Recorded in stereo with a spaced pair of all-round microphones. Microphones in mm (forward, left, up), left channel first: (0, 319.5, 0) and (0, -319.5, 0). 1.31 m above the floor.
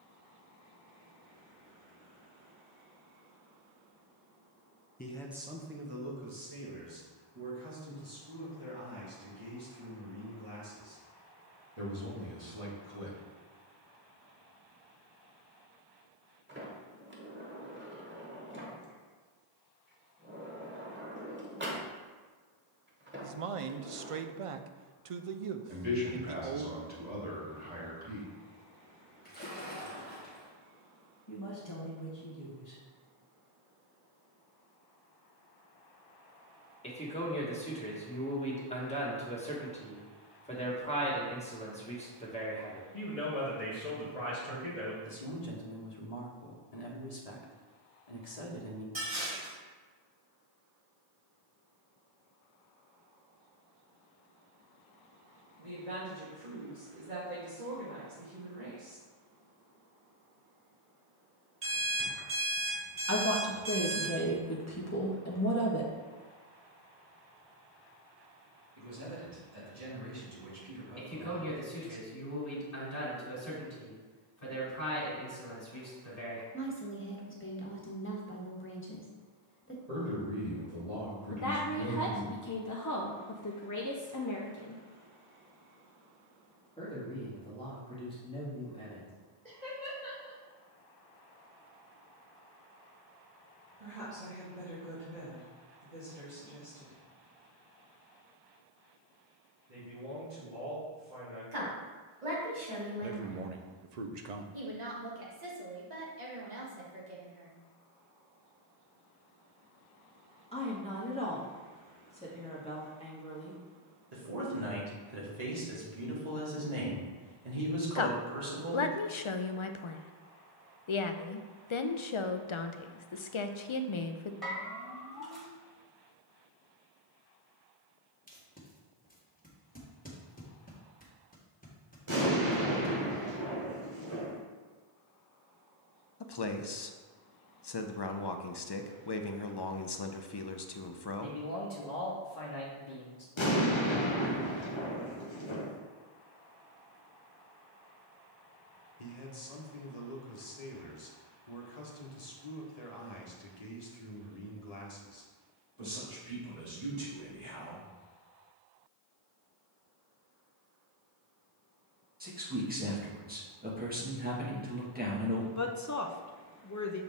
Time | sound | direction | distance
5.0 | a man speaking | 15° left (ahead or behind) | 0.7 m
11.8 | a man speaking | 50° right (ahead or behind) | 2 m
16.5 | a sliding door | 15° right (ahead or behind) | 1.1 m
23.2 | a man speaking | 55° right (ahead or behind) | 0.5 m
25.7 | a man speaking | 15° right (ahead or behind) | 3 m
29.2 | a splash | 15° left (ahead or behind) | 1.5 m
31.3 | a man speaking | 30° left (ahead or behind) | 1.5 m
36.8 | a man speaking | 10° left (ahead or behind) | 1.4 m
42.9 | a man speaking | 60° left (ahead or behind) | 1.7 m
45.0 | a man speaking | 65° left (ahead or behind) | 1.2 m
49.0 | dishes clattering | 60° right (ahead or behind) | 2.5 m
55.6 | a woman speaking | 85° right | 1.7 m
61.6 | an alarm clock | 70° right (ahead or behind) | 2 m
63.1 | a woman speaking | 25° left (ahead or behind) | 1.3 m
68.8 | a man speaking | 60° right (ahead or behind) | 2.5 m
71.0 | a man speaking | 55° left (ahead or behind) | 2.5 m
76.5 | a woman speaking | 20° left (ahead or behind) | 1.3 m
79.9 | a man speaking | 80° right | 2.5 m
81.3 | a woman speaking | 30° left (ahead or behind) | 0.6 m
86.8 | a man speaking | 10° left (ahead or behind) | 1.9 m
89.5 | laughter | 80° right | 2.5 m
93.8 | a woman speaking | 65° right (ahead or behind) | 2 m
99.7 | a man speaking | 40° right (ahead or behind) | 2.5 m
101.5 | a woman speaking | 85° right | 2.5 m
103.0 | a man speaking | 75° right (ahead or behind) | 0.8 m
104.5 | a woman speaking | 90° right | 1.6 m
110.5 | a woman speaking | 10° left (ahead or behind) | 1.8 m
114.1 | a man speaking | 75° right (ahead or behind) | 1.8 m
118.0 | a woman speaking | 50° left (ahead or behind) | 0.5 m
124.4 | a bell | centre (ahead or behind) | 1.8 m
128.3 | tape being pulled | 15° left (ahead or behind) | 1.3 m
132.1 | an explosion | 45° right (ahead or behind) | 2 m
136.2 | a man speaking | 40° left (ahead or behind) | 0.5 m
141.2 | a man speaking | 60° left (ahead or behind) | 1.1 m
143.4 | an explosion | 45° left (ahead or behind) | 0.9 m
149.0 | a man speaking | 65° left (ahead or behind) | 1.2 m
155.8 | a man speaking | 80° right | 2.5 m
162.2 | a man speaking | 15° right (ahead or behind) | 1.6 m
165.5 | a woman speaking | 30° left (ahead or behind) | 0.6 m